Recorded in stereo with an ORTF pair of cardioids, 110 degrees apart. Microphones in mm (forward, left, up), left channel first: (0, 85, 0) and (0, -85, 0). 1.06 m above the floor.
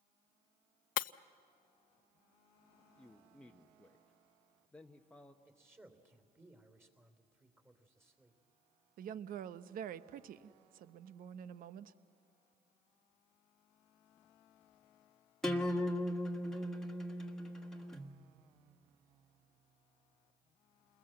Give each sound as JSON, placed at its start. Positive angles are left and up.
{"t": 1.0, "sound": "breaking glass", "azimuth_deg": 65, "distance_m": 0.5}
{"t": 3.0, "sound": "a man speaking", "azimuth_deg": 10, "distance_m": 0.9}
{"t": 5.5, "sound": "a man speaking", "azimuth_deg": -15, "distance_m": 3.0}
{"t": 9.0, "sound": "a woman speaking", "azimuth_deg": -65, "distance_m": 0.9}
{"t": 15.4, "sound": "a guitar", "azimuth_deg": 5, "distance_m": 1.9}